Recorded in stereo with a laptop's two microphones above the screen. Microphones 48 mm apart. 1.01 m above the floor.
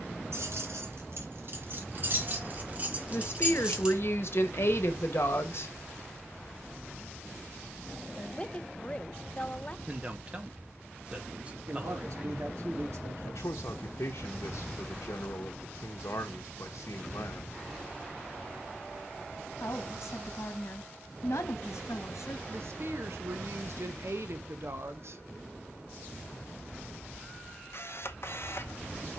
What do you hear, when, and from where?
0.3 s keys jangling: 65° right (ahead or behind), 2.5 m; by 4.0 s 15° right (ahead or behind), 2 m
3.1 s a woman speaking: 55° left (ahead or behind), 1.3 m
8.2 s a woman speaking: 25° left (ahead or behind), 0.7 m
9.9 s a man speaking: 25° right (ahead or behind), 1.6 m
11.7 s a man speaking: 70° right (ahead or behind), 1.9 m
13.3 s a man speaking: 75° left (ahead or behind), 0.8 m
19.6 s a woman speaking: 70° left (ahead or behind), 1.2 m
22.5 s a woman speaking: 60° right (ahead or behind), 0.8 m
27.7 s a camera shutter: 55° left (ahead or behind), 0.6 m